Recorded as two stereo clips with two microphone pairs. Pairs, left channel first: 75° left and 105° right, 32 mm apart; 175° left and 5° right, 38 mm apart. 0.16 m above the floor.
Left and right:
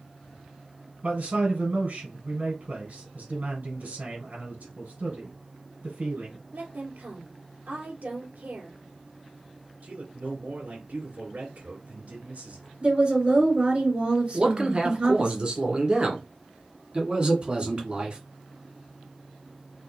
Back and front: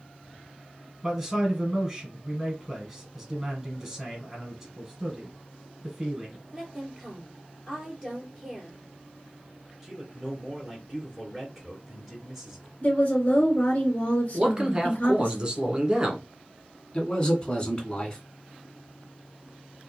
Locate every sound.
1.0 s a man speaking: 85° right, 2.5 m
6.5 s a woman speaking: 95° right, 2 m
9.8 s a man speaking: 95° right, 2.5 m
12.8 s a woman speaking: 140° right, 2 m
14.3 s a man speaking: 55° right, 1.4 m
16.9 s a man speaking: 135° right, 1.9 m